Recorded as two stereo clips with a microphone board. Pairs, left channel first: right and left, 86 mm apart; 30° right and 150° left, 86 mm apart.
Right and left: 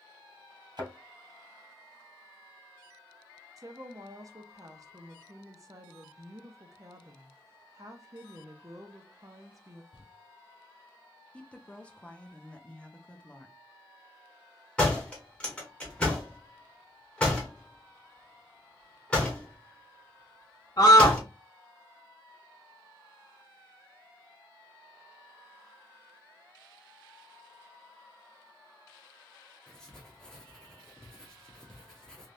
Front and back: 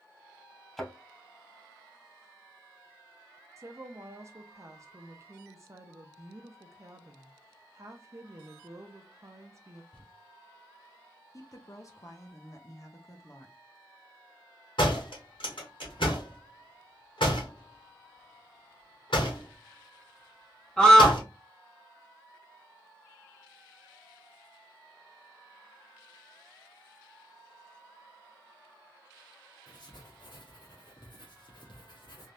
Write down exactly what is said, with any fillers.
Several miles were passed when they came in sight of a beautiful cabin, half hidden in a grove of pines via... Keep the girls quiet and let me have a good lark. Ah!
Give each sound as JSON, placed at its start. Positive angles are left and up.
{"t": 0.8, "sound": "a thud", "azimuth_deg": 55, "distance_m": 2.0}
{"t": 3.6, "sound": "a woman speaking", "azimuth_deg": 115, "distance_m": 0.7}
{"t": 9.9, "sound": "crumpling", "azimuth_deg": -105, "distance_m": 1.2}
{"t": 11.3, "sound": "a woman speaking", "azimuth_deg": -20, "distance_m": 0.7}
{"t": 14.8, "sound": "a door slam", "azimuth_deg": -15, "distance_m": 1.4}
{"t": 20.8, "sound": "a scream", "azimuth_deg": -110, "distance_m": 1.1}
{"t": 29.7, "sound": "writing", "azimuth_deg": -10, "distance_m": 1.0}